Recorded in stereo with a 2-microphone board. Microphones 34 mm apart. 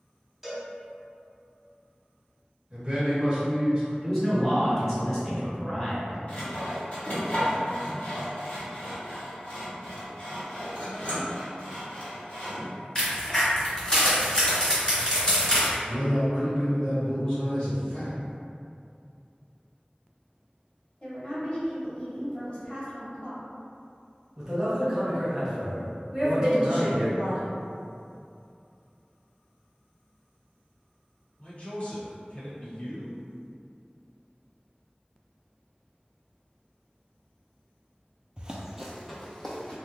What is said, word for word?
And then he must needs There was no law against listening to a pariah. What about creeping with that bullseyes of fat? There were not many people eating, for it was past one o'clock. With the love of the comic I had for her, we are forbidden to share their blood. My Joseph, can it be you?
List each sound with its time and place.
0.4 s a cowbell: 5° right (ahead or behind), 1.4 m
2.7 s a man speaking: 25° right (ahead or behind), 1.5 m
4.0 s a man speaking: 5° left (ahead or behind), 1.7 m
6.3 s sawing: 40° left (ahead or behind), 1.6 m
12.9 s a crack: 20° left (ahead or behind), 1.9 m
15.8 s a man speaking: 20° left (ahead or behind), 1.0 m
21.0 s a woman speaking: 35° left (ahead or behind), 1.9 m
24.4 s a man speaking: 10° right (ahead or behind), 1.5 m
26.1 s a woman speaking: 30° right (ahead or behind), 1.9 m
31.4 s a man speaking: 40° left (ahead or behind), 1.1 m
38.4 s running footsteps: 30° right (ahead or behind), 0.5 m; by 39.8 s 20° left (ahead or behind), 1.0 m